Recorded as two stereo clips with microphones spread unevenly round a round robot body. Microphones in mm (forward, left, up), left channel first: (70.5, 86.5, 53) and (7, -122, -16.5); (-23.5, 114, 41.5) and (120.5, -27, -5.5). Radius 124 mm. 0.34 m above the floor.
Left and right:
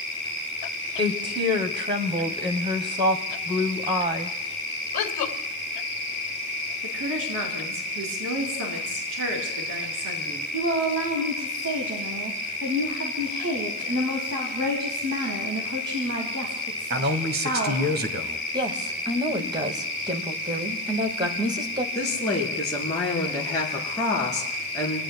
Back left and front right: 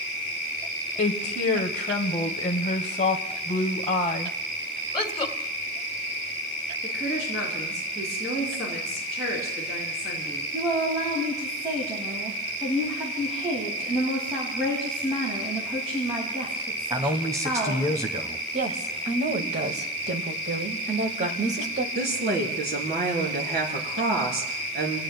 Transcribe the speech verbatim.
A tear trembled in her soft blue eye. Let's go! The Kurdish mountains, whose snowy summits cherish the dying sunbeam. You will allow me to say, General, that you have behaved in the most outrageous manner in approaching my guest with such And only sixty power. years ago. Yes, I know it does, dimpled Billy, and I've got me suspect. This lake is a mile and a half across, and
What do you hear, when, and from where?
1.0 s a woman speaking: 160° right, 1.4 m
4.9 s a woman speaking: 65° left, 2 m
6.8 s a woman speaking: 130° right, 5 m
10.5 s a woman speaking: 115° right, 2.5 m
16.9 s a man speaking: 110° right, 1.5 m
18.5 s a woman speaking: 65° right, 1.8 m
21.9 s a woman speaking: 5° right, 4.5 m